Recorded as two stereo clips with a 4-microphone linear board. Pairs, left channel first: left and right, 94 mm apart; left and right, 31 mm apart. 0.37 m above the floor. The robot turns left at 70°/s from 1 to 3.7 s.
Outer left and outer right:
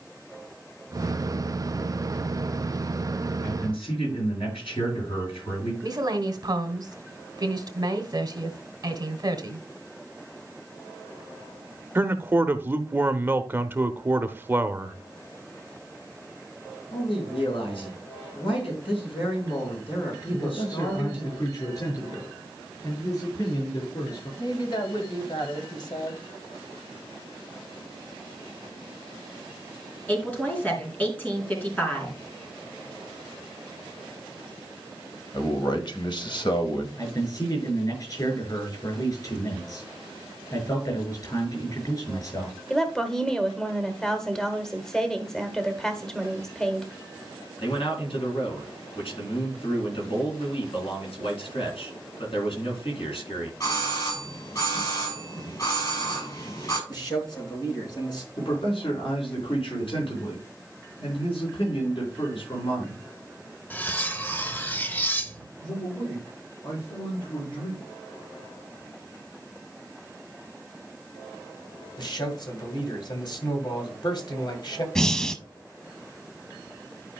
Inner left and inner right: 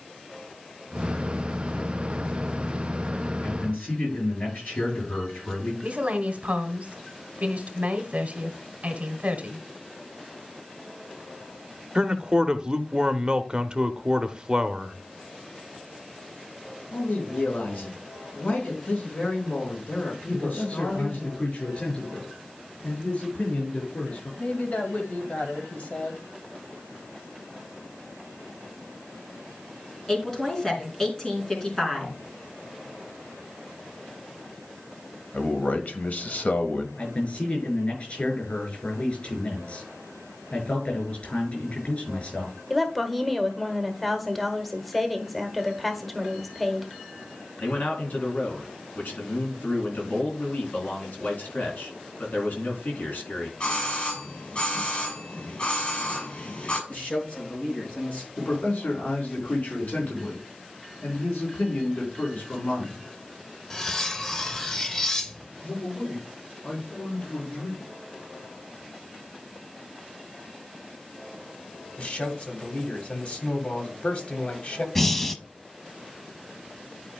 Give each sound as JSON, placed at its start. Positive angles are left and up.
{"t": 3.4, "sound": "a man speaking", "side_deg": 70, "distance_m": 7.0}
{"t": 5.8, "sound": "a woman speaking", "side_deg": -45, "distance_m": 1.6}
{"t": 11.9, "sound": "a man speaking", "side_deg": -25, "distance_m": 0.8}
{"t": 16.9, "sound": "a man speaking", "side_deg": 70, "distance_m": 5.0}
{"t": 20.3, "sound": "a man speaking", "side_deg": 45, "distance_m": 6.5}
{"t": 24.4, "sound": "a woman speaking", "side_deg": 50, "distance_m": 2.0}
{"t": 30.1, "sound": "a woman speaking", "side_deg": 20, "distance_m": 4.0}
{"t": 35.3, "sound": "a man speaking", "side_deg": 60, "distance_m": 1.4}
{"t": 37.0, "sound": "a man speaking", "side_deg": 45, "distance_m": 6.5}
{"t": 42.7, "sound": "a woman speaking", "side_deg": 5, "distance_m": 1.3}
{"t": 47.6, "sound": "a man speaking", "side_deg": 75, "distance_m": 3.0}
{"t": 53.6, "sound": "a doorbell", "side_deg": 45, "distance_m": 5.0}
{"t": 56.9, "sound": "a man speaking", "side_deg": 50, "distance_m": 4.0}
{"t": 58.4, "sound": "a man speaking", "side_deg": 65, "distance_m": 4.5}
{"t": 63.7, "sound": "cutlery clinking", "side_deg": 20, "distance_m": 0.9}
{"t": 65.6, "sound": "a man speaking", "side_deg": 70, "distance_m": 7.0}
{"t": 72.0, "sound": "a man speaking", "side_deg": 50, "distance_m": 2.0}
{"t": 75.0, "sound": "breathing", "side_deg": 5, "distance_m": 0.6}